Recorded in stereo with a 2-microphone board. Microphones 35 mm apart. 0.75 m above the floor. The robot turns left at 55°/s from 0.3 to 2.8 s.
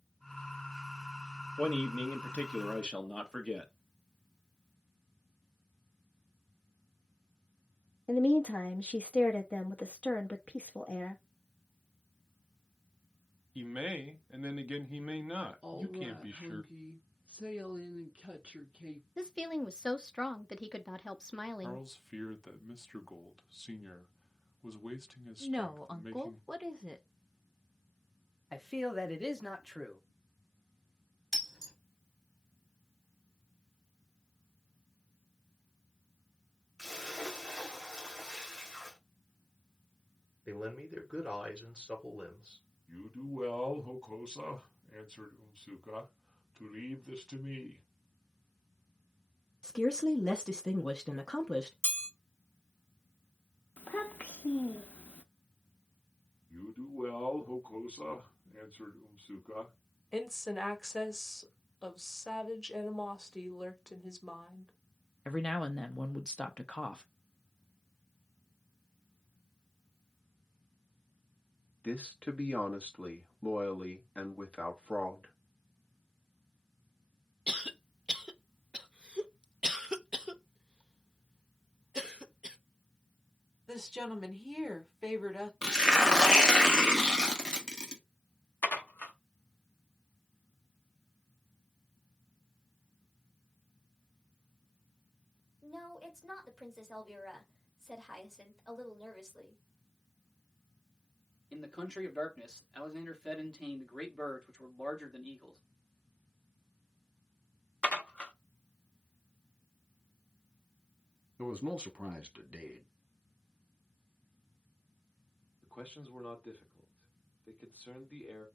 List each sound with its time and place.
1.6 s a man speaking: 100° left, 0.9 m; by 3.7 s 30° left, 0.9 m
8.1 s a woman speaking: 35° left (ahead or behind), 0.9 m
13.6 s a man speaking: 35° right (ahead or behind), 0.7 m
15.6 s a woman speaking: 30° right (ahead or behind), 1.6 m
19.2 s a woman speaking: 25° left (ahead or behind), 0.5 m
21.6 s a man speaking: 10° left (ahead or behind), 0.8 m
25.4 s a woman speaking: 25° right (ahead or behind), 0.5 m
28.5 s a man speaking: 5° right (ahead or behind), 0.8 m
31.3 s breaking glass: centre (ahead or behind), 2.5 m
36.8 s a splash: 15° right (ahead or behind), 1.9 m
40.5 s a man speaking: 25° right (ahead or behind), 2.5 m
42.9 s a man speaking: 20° right (ahead or behind), 1.8 m
49.6 s a woman speaking: 25° left (ahead or behind), 0.6 m
51.8 s a chime: 15° left (ahead or behind), 1.8 m
53.8 s a child speaking: 50° left (ahead or behind), 0.6 m
56.5 s a man speaking: 30° left (ahead or behind), 1.7 m
60.1 s a woman speaking: 10° right (ahead or behind), 0.9 m
65.2 s a man speaking: 25° left (ahead or behind), 0.7 m
71.8 s a man speaking: 30° left (ahead or behind), 0.9 m
77.5 s a cough: 30° right (ahead or behind), 0.5 m
83.7 s a woman speaking: 15° right (ahead or behind), 1.2 m
85.6 s tearing paper: 15° left (ahead or behind), 1.1 m
88.6 s dishes clattering: 55° left (ahead or behind), 0.6 m
95.6 s a woman speaking: 5° right (ahead or behind), 1.8 m
101.5 s a man speaking: 20° left (ahead or behind), 1.3 m
107.8 s dishes clattering: 40° left (ahead or behind), 0.6 m
111.4 s a man speaking: 35° right (ahead or behind), 1.1 m
115.6 s a man speaking: 35° left (ahead or behind), 1.2 m